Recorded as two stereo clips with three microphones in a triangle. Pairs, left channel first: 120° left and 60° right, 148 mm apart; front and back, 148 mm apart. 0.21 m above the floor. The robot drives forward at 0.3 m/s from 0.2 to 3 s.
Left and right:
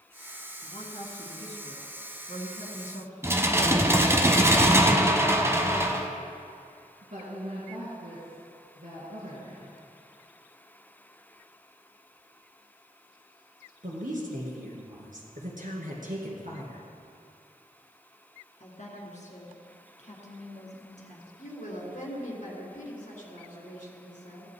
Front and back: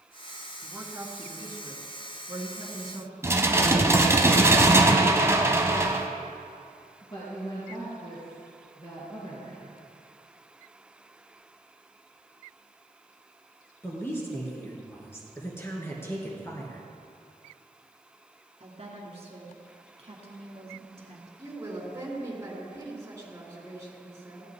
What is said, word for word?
worked out to the district, where he kept himself. But we went back with that other guy. The least they feared was that the town had taken fire. I then understood Captain Nemo's intent. You will offend me by repeating such an observation, he said.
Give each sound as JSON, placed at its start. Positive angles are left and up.
{"t": 0.6, "sound": "a woman speaking", "azimuth_deg": 100, "distance_m": 2.0}
{"t": 3.2, "sound": "dishes clattering", "azimuth_deg": -120, "distance_m": 0.9}
{"t": 7.0, "sound": "a woman speaking", "azimuth_deg": -50, "distance_m": 3.0}
{"t": 13.8, "sound": "a woman speaking", "azimuth_deg": -70, "distance_m": 2.5}
{"t": 18.6, "sound": "a woman speaking", "azimuth_deg": 140, "distance_m": 2.0}
{"t": 21.4, "sound": "a woman speaking", "azimuth_deg": 110, "distance_m": 3.0}